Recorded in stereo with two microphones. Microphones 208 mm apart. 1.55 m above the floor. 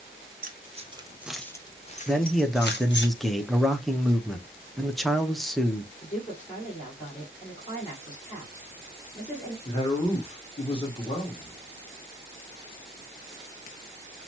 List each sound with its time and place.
0.4 s keys jangling: 40° right (ahead or behind), 0.7 m; by 3.1 s 60° left (ahead or behind), 1.0 m
2.1 s a man speaking: centre (ahead or behind), 0.6 m
6.0 s a woman speaking: 35° left (ahead or behind), 2 m
9.7 s a man speaking: 25° left (ahead or behind), 1.6 m